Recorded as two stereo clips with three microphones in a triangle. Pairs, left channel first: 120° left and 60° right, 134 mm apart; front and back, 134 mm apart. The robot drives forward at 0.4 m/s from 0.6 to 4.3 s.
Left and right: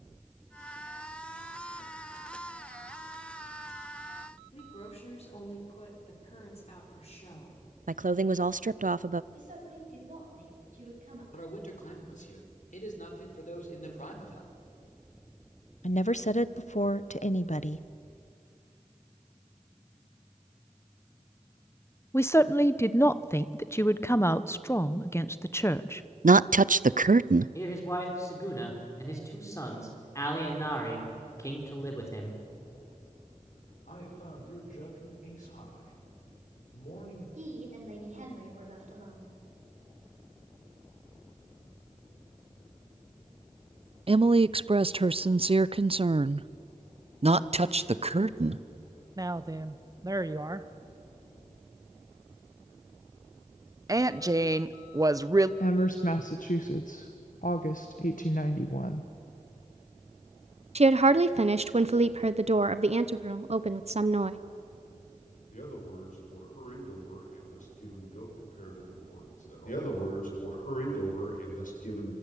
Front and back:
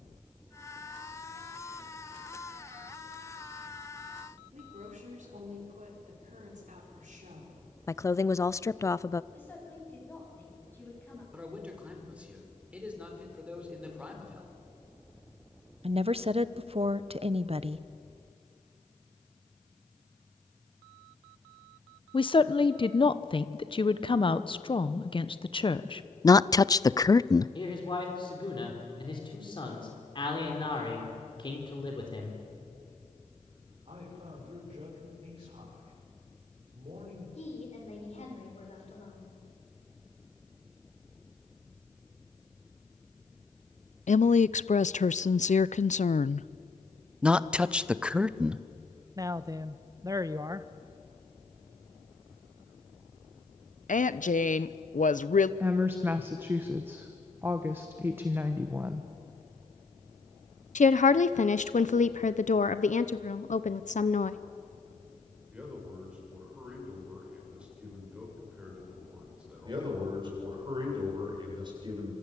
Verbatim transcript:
My clothing was all stripped off above. But our winter climate was here. It is not fit for those in the prime of health. I never said it before to anybody. We certainly did not think that you would come out strong against the church. Not touch the curtain. Here his wife Siguna and his two sons, Ali and Nari, came to live with him. I found your judgment ace high. Morning. He and Lady Henry were left alone. Emily expressed her sincere concern. Not touch the curtain. Now then, there you are. Aunt Jane was really... Amherst, Massachusetts, August eighteen ninety-one. She had hardly finished when Philippe heard the door of the anteroom open with some noise. The other words were hurried over and thus given no comparative importance at all. The other words were hurried over and thus given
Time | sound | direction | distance
4.5 | a woman speaking | 160° left | 5 m
7.9 | a woman speaking | 70° right | 0.6 m
9.3 | a woman speaking | 75° right | 9.5 m
11.3 | a man speaking | 100° left | 5 m
15.8 | a woman speaking | 140° left | 0.8 m
22.1 | a woman speaking | 50° left | 0.9 m
26.2 | a woman speaking | 65° right | 0.5 m
27.6 | a man speaking | 55° left | 4 m
33.9 | a man speaking | 140° left | 7 m
37.4 | a woman speaking | 35° right | 6 m
44.1 | a woman speaking | 15° right | 0.5 m
47.2 | a woman speaking | 95° right | 0.8 m
49.2 | a man speaking | 120° right | 1.0 m
53.9 | a woman speaking | 5° left | 0.8 m
55.6 | a woman speaking | 105° left | 1.2 m
60.8 | a woman speaking | 20° right | 0.7 m
65.5 | a man speaking | 100° left | 8 m
69.7 | a man speaking | 125° left | 7.5 m